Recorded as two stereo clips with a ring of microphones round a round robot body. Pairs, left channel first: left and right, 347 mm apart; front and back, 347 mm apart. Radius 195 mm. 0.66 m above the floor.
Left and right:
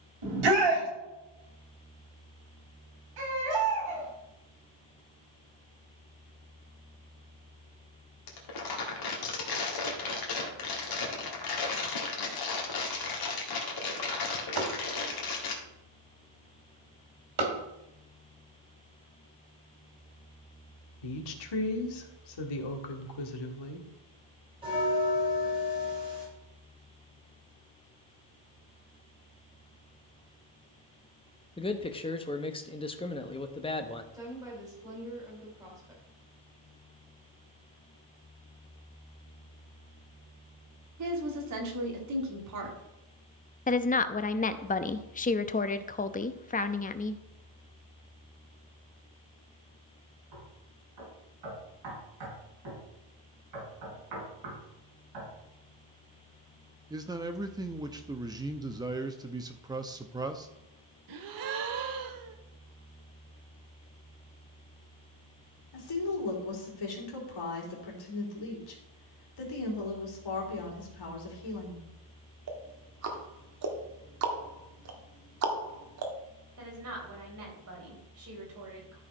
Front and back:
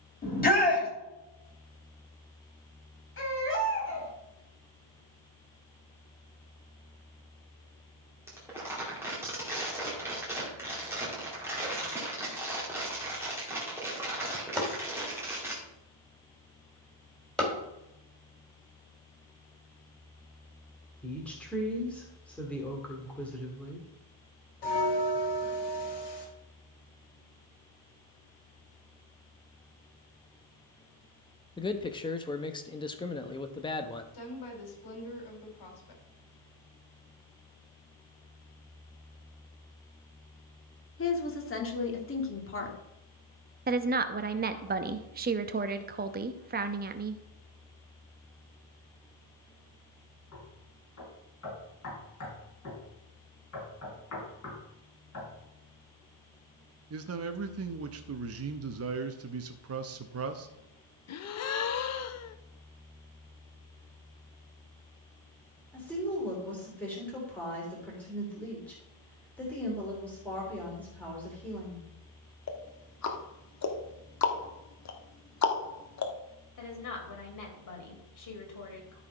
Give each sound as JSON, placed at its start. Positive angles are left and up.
{"t": 0.2, "sound": "a shout", "azimuth_deg": -65, "distance_m": 4.5}
{"t": 3.2, "sound": "a baby crying", "azimuth_deg": -55, "distance_m": 3.5}
{"t": 8.3, "sound": "crumpling", "azimuth_deg": 95, "distance_m": 2.0}
{"t": 14.6, "sound": "chopping", "azimuth_deg": -90, "distance_m": 3.0}
{"t": 21.0, "sound": "a woman speaking", "azimuth_deg": 85, "distance_m": 1.5}
{"t": 24.6, "sound": "a bell", "azimuth_deg": -15, "distance_m": 3.0}
{"t": 31.6, "sound": "a man speaking", "azimuth_deg": 50, "distance_m": 0.7}
{"t": 34.1, "sound": "a woman speaking", "azimuth_deg": -10, "distance_m": 3.0}
{"t": 41.0, "sound": "a woman speaking", "azimuth_deg": -50, "distance_m": 2.0}
{"t": 43.7, "sound": "a woman speaking", "azimuth_deg": 140, "distance_m": 0.6}
{"t": 50.3, "sound": "knocking", "azimuth_deg": -50, "distance_m": 5.0}
{"t": 56.9, "sound": "a man speaking", "azimuth_deg": -165, "distance_m": 0.7}
{"t": 61.1, "sound": "a gasp", "azimuth_deg": -45, "distance_m": 0.6}
{"t": 65.7, "sound": "a woman speaking", "azimuth_deg": 85, "distance_m": 3.0}
{"t": 72.5, "sound": "ticking", "azimuth_deg": -40, "distance_m": 1.3}
{"t": 76.6, "sound": "a woman speaking", "azimuth_deg": -35, "distance_m": 3.0}